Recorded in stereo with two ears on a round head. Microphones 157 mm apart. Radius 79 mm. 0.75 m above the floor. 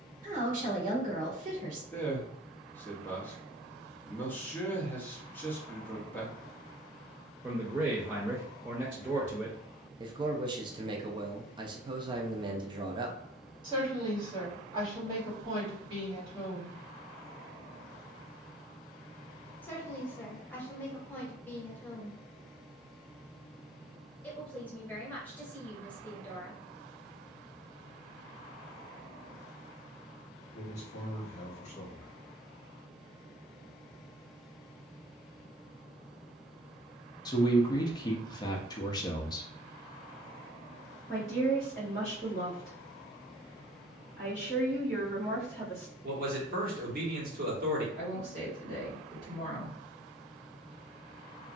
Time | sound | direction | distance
0.2 | a woman speaking | 45° right (ahead or behind) | 1.0 m
1.9 | a man speaking | 10° left (ahead or behind) | 0.9 m
7.4 | a man speaking | 10° right (ahead or behind) | 0.6 m
10.0 | a man speaking | 25° right (ahead or behind) | 0.5 m
13.6 | a woman speaking | 25° right (ahead or behind) | 1.7 m
19.6 | a woman speaking | 10° left (ahead or behind) | 0.9 m
24.2 | a woman speaking | 10° left (ahead or behind) | 1.1 m
30.5 | a man speaking | 40° left (ahead or behind) | 1.3 m
37.2 | a man speaking | 25° left (ahead or behind) | 0.6 m
41.1 | a woman speaking | 5° right (ahead or behind) | 1.5 m
46.0 | a man speaking | 55° right (ahead or behind) | 1.3 m
48.0 | a woman speaking | 30° right (ahead or behind) | 1.5 m